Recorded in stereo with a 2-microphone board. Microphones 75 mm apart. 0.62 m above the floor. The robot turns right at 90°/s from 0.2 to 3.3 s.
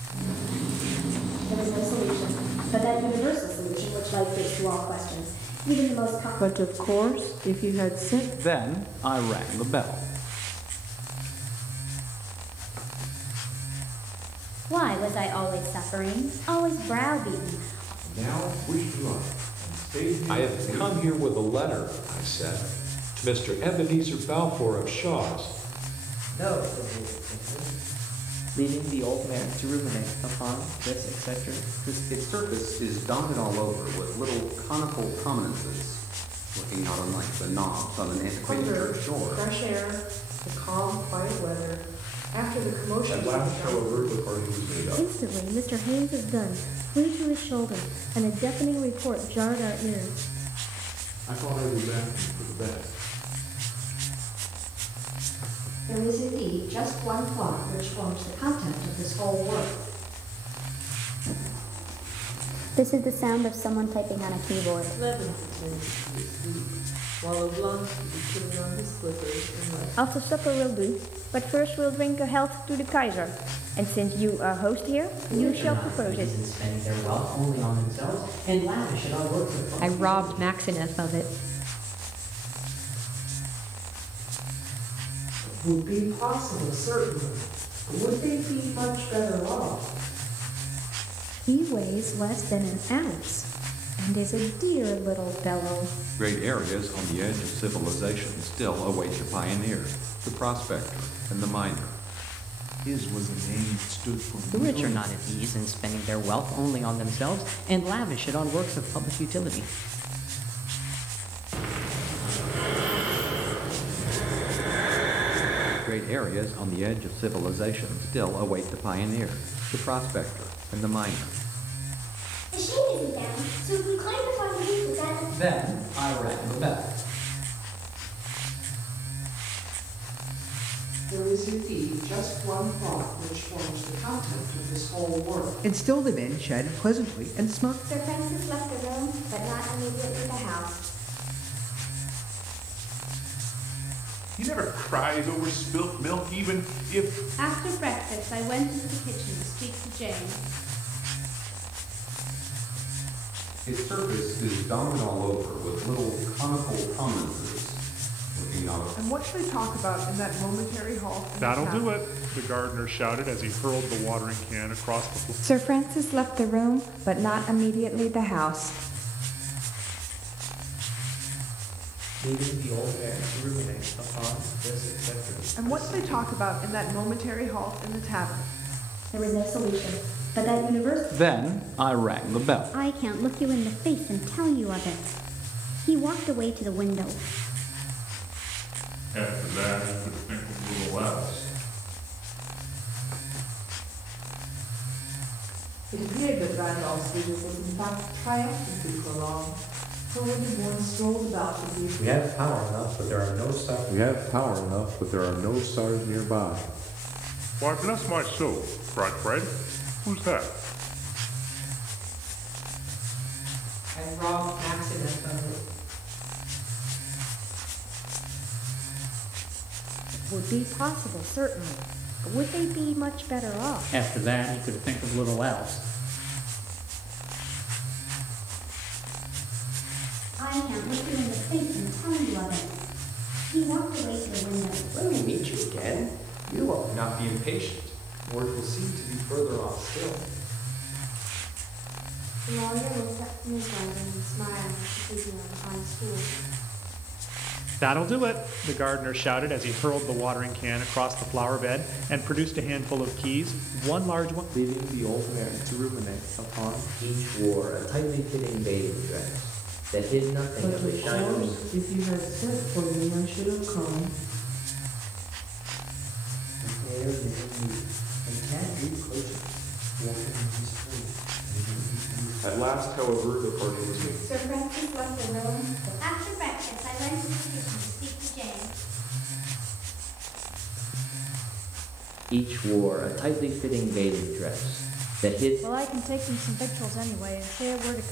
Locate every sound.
1.5 s a woman speaking: 90° right, 1.6 m; by 6.3 s 75° left, 1.6 m
6.4 s a woman speaking: 30° left (ahead or behind), 0.9 m
8.4 s a man speaking: 30° left (ahead or behind), 0.6 m
14.7 s a woman speaking: 25° left (ahead or behind), 1.1 m
18.0 s a man speaking: 30° left (ahead or behind), 2 m
20.3 s a man speaking: 15° left (ahead or behind), 1.7 m
26.3 s a man speaking: 30° left (ahead or behind), 2.5 m
28.6 s a man speaking: 25° left (ahead or behind), 1.0 m
32.1 s a man speaking: 40° right (ahead or behind), 1.4 m
38.5 s a woman speaking: 75° right (ahead or behind), 2.5 m
43.1 s a man speaking: 35° right (ahead or behind), 2.5 m
45.0 s a woman speaking: 25° right (ahead or behind), 0.6 m
51.3 s a man speaking: 35° right (ahead or behind), 1.9 m
55.9 s a woman speaking: 5° right (ahead or behind), 3.5 m
61.3 s typing on a keyboard: 45° right (ahead or behind), 0.5 m
65.0 s a woman speaking: 60° right (ahead or behind), 1.6 m
70.0 s a woman speaking: 25° left (ahead or behind), 0.5 m
75.3 s a man speaking: 30° right (ahead or behind), 4 m
79.8 s a woman speaking: 20° right (ahead or behind), 0.5 m
85.4 s a woman speaking: 45° right (ahead or behind), 4.5 m
91.5 s a woman speaking: 40° left (ahead or behind), 0.9 m
96.2 s a man speaking: 5° right (ahead or behind), 1.0 m
102.8 s a man speaking: centre (ahead or behind), 1.0 m
104.5 s a man speaking: 15° left (ahead or behind), 0.6 m
111.5 s breathing: 15° right (ahead or behind), 3.5 m
115.9 s a man speaking: 25° right (ahead or behind), 0.5 m
122.5 s a woman speaking: 60° left (ahead or behind), 4 m
125.3 s a man speaking: centre (ahead or behind), 4 m
131.1 s a woman speaking: 50° right (ahead or behind), 4.5 m
135.6 s a man speaking: 5° right (ahead or behind), 0.6 m
137.8 s a woman speaking: 10° right (ahead or behind), 2.5 m
144.4 s a man speaking: 20° left (ahead or behind), 1.3 m
147.4 s a woman speaking: centre (ahead or behind), 1.2 m
153.7 s a man speaking: 30° right (ahead or behind), 3.5 m
158.9 s a woman speaking: 30° left (ahead or behind), 1.0 m
161.4 s a man speaking: 15° right (ahead or behind), 0.6 m
165.4 s a woman speaking: centre (ahead or behind), 0.7 m
172.2 s a man speaking: 10° left (ahead or behind), 3 m
175.6 s a woman speaking: 10° right (ahead or behind), 0.8 m
179.1 s a woman speaking: 15° left (ahead or behind), 1.5 m
181.1 s a man speaking: 15° right (ahead or behind), 0.6 m
182.7 s a woman speaking: 20° right (ahead or behind), 0.6 m
189.1 s a man speaking: centre (ahead or behind), 4 m
195.9 s a woman speaking: 60° right (ahead or behind), 2.5 m
202.0 s a man speaking: 30° right (ahead or behind), 2.5 m
203.9 s a man speaking: 50° right (ahead or behind), 0.8 m
207.6 s a man speaking: 20° left (ahead or behind), 0.8 m
213.9 s a woman speaking: centre (ahead or behind), 3.5 m
220.1 s a woman speaking: 15° right (ahead or behind), 0.7 m
223.9 s a man speaking: 10° left (ahead or behind), 0.7 m
230.4 s a woman speaking: 50° right (ahead or behind), 4.5 m
234.9 s a man speaking: 5° left (ahead or behind), 2 m
236.9 s a man speaking: 5° right (ahead or behind), 3 m
242.5 s a woman speaking: 50° right (ahead or behind), 2 m
247.8 s a man speaking: 15° right (ahead or behind), 0.5 m
254.5 s a man speaking: 45° right (ahead or behind), 1.2 m
257.0 s a man speaking: 35° right (ahead or behind), 2 m
260.6 s a woman speaking: 10° left (ahead or behind), 3.5 m
266.6 s a man speaking: 45° right (ahead or behind), 2.5 m
272.4 s a man speaking: 50° right (ahead or behind), 1.8 m
274.2 s a woman speaking: 5° left (ahead or behind), 3.5 m
276.0 s a woman speaking: 5° right (ahead or behind), 5 m
282.3 s a man speaking: 15° right (ahead or behind), 0.8 m
285.6 s a woman speaking: 35° right (ahead or behind), 0.7 m